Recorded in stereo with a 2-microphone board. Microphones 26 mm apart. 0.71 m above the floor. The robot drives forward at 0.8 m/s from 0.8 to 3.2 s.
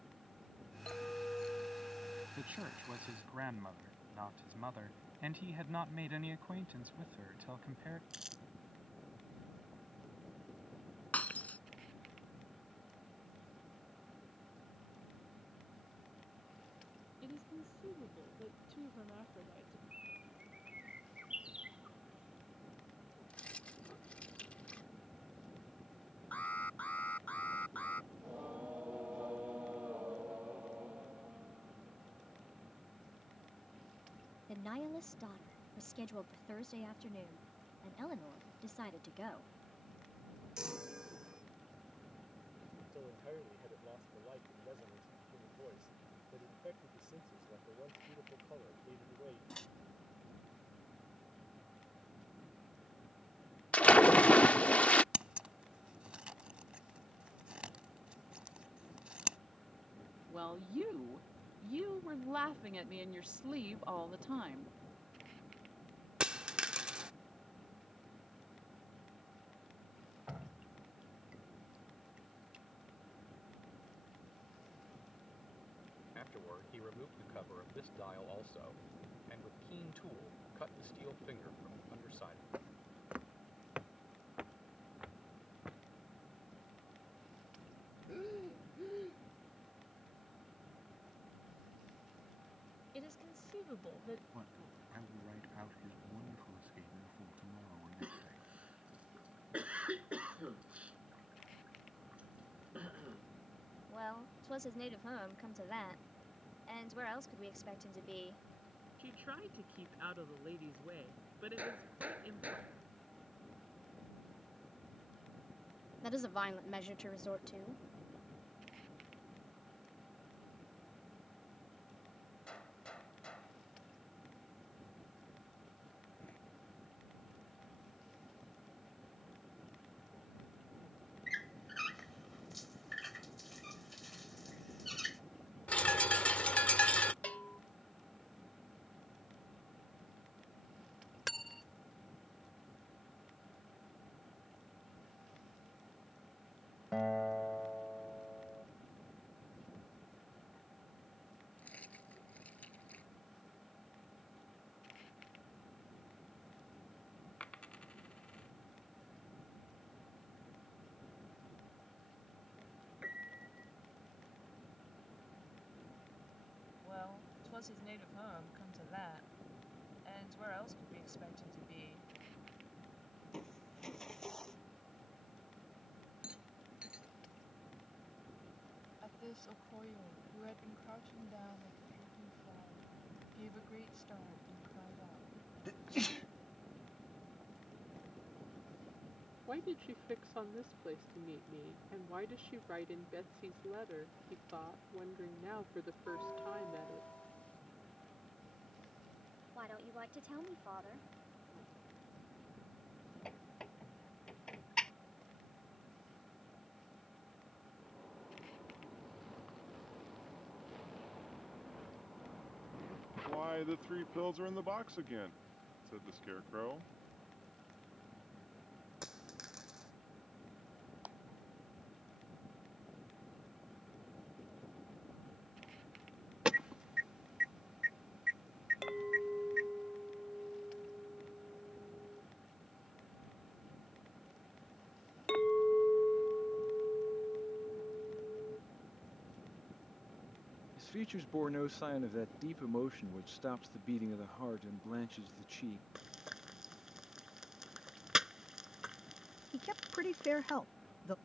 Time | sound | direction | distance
0.9 | a clink | 45° left (ahead or behind) | ?
2.4 | a man speaking | 70° right (ahead or behind) | ?
8.1 | crumpling | 25° right (ahead or behind) | ?
11.1 | breaking glass | 75° left (ahead or behind) | ?
17.2 | a woman speaking | 15° right (ahead or behind) | ?
19.9 | a bird | 45° right (ahead or behind) | ?
23.3 | keys jangling | 55° left (ahead or behind) | ?
26.3 | an alarm | 70° left (ahead or behind) | ?
28.1 | singing | 65° right (ahead or behind) | ?
34.5 | a woman speaking | 20° left (ahead or behind) | ?
40.6 | a chime | 30° right (ahead or behind) | ?
42.9 | a man speaking | 30° right (ahead or behind) | ?
49.5 | a microwave | 25° left (ahead or behind) | ?
53.7 | a splash | 70° left (ahead or behind) | ?
55.1 | scissors | 50° right (ahead or behind) | ?
60.3 | a woman speaking | 45° right (ahead or behind) | ?
66.2 | a dropped coin | 40° right (ahead or behind) | ?
70.3 | dripping | 50° right (ahead or behind) | ?
76.2 | a man speaking | 60° left (ahead or behind) | ?
82.5 | footsteps | 70° right (ahead or behind) | ?
88.1 | breathing | centre (ahead or behind) | ?
92.9 | a woman speaking | 15° left (ahead or behind) | ?
94.3 | a man speaking | 65° right (ahead or behind) | ?
98.0 | a cough | 55° right (ahead or behind) | ?
103.9 | a woman speaking | 15° left (ahead or behind) | ?
109.0 | a woman speaking | 85° right | ?
111.6 | a gunshot | 75° right (ahead or behind) | ?
116.0 | a woman speaking | 20° left (ahead or behind) | ?
122.5 | a gunshot | 40° left (ahead or behind) | ?
126.2 | a door slam | 80° left | ?
131.3 | a squeak | 5° left (ahead or behind) | ?
135.7 | a bird | 55° left (ahead or behind) | ?
137.2 | a bell | 75° left (ahead or behind) | ?
141.3 | cutlery clinking | 5° left (ahead or behind) | ?
146.9 | a guitar | 5° left (ahead or behind) | ?
151.6 | keys jangling | 70° left (ahead or behind) | ?
157.4 | a dropped coin | 45° left (ahead or behind) | ?
163.0 | a piano | 45° right (ahead or behind) | ?
166.8 | a woman speaking | 10° left (ahead or behind) | ?
173.2 | crushing | 25° left (ahead or behind) | ?
176.2 | a rattle | 40° right (ahead or behind) | ?
179.0 | a woman speaking | 15° left (ahead or behind) | ?
185.7 | a sneeze | 20° left (ahead or behind) | ?
189.5 | a woman speaking | 55° right (ahead or behind) | ?
196.1 | a bell | 65° left (ahead or behind) | ?
199.6 | a woman speaking | 60° right (ahead or behind) | ?
203.2 | a squeak | 30° left (ahead or behind) | ?
207.8 | a zipper | centre (ahead or behind) | ?
213.3 | a man speaking | 45° right (ahead or behind) | ?
219.0 | a dropped coin | 25° right (ahead or behind) | ?
221.1 | a clap | 80° right | ?
226.4 | an alarm | 35° right (ahead or behind) | ?
228.8 | a clink | 15° right (ahead or behind) | ?
235.3 | a clink | 45° left (ahead or behind) | ?
240.8 | a man speaking | centre (ahead or behind) | ?
245.9 | frying | 20° right (ahead or behind) | ?
249.5 | a woman speaking | 35° left (ahead or behind) | ?